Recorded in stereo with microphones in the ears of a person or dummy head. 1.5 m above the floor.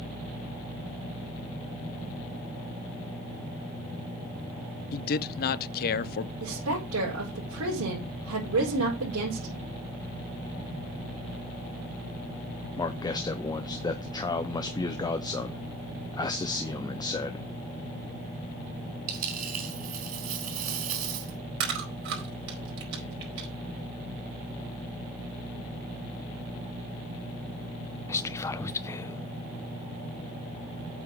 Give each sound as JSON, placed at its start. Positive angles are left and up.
{"t": 4.9, "sound": "a man speaking", "side_deg": 50, "distance_m": 0.7}
{"t": 6.4, "sound": "a woman speaking", "side_deg": -85, "distance_m": 4.5}
{"t": 12.8, "sound": "a man speaking", "side_deg": 20, "distance_m": 0.6}
{"t": 19.1, "sound": "a dropped coin", "side_deg": -45, "distance_m": 5.0}
{"t": 21.6, "sound": "chewing", "side_deg": -70, "distance_m": 4.5}
{"t": 28.1, "sound": "whispering", "side_deg": 15, "distance_m": 0.6}